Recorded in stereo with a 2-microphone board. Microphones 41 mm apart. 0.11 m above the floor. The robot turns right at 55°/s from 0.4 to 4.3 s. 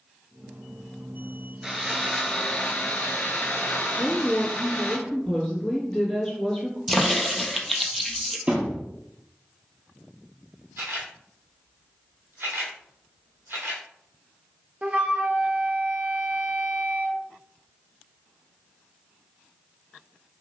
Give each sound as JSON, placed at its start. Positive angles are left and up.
{"t": 1.6, "sound": "sawing", "azimuth_deg": -20, "distance_m": 0.7}
{"t": 4.0, "sound": "a woman speaking", "side_deg": 25, "distance_m": 1.8}
{"t": 6.9, "sound": "a crack", "side_deg": 5, "distance_m": 0.5}
{"t": 8.5, "sound": "a thud", "side_deg": -25, "distance_m": 1.0}
{"t": 10.8, "sound": "a camera shutter", "side_deg": -60, "distance_m": 0.9}
{"t": 14.8, "sound": "a flute", "side_deg": -30, "distance_m": 0.5}